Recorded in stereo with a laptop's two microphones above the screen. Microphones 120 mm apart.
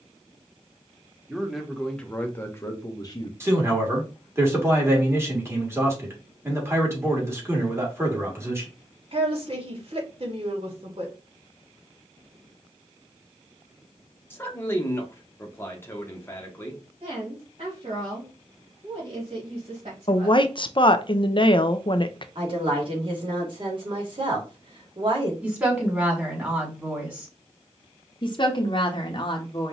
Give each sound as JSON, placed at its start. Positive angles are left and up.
{"t": 1.3, "sound": "a man speaking", "side_deg": -5, "distance_m": 1.6}
{"t": 3.4, "sound": "a man speaking", "side_deg": -20, "distance_m": 2.5}
{"t": 9.1, "sound": "a woman speaking", "side_deg": -50, "distance_m": 1.9}
{"t": 14.3, "sound": "a man speaking", "side_deg": 20, "distance_m": 1.2}
{"t": 17.0, "sound": "a woman speaking", "side_deg": -50, "distance_m": 2.5}
{"t": 20.1, "sound": "a woman speaking", "side_deg": 45, "distance_m": 0.5}
{"t": 22.4, "sound": "a woman speaking", "side_deg": -45, "distance_m": 2.0}
{"t": 25.4, "sound": "a woman speaking", "side_deg": -15, "distance_m": 3.0}
{"t": 28.2, "sound": "a woman speaking", "side_deg": 40, "distance_m": 1.0}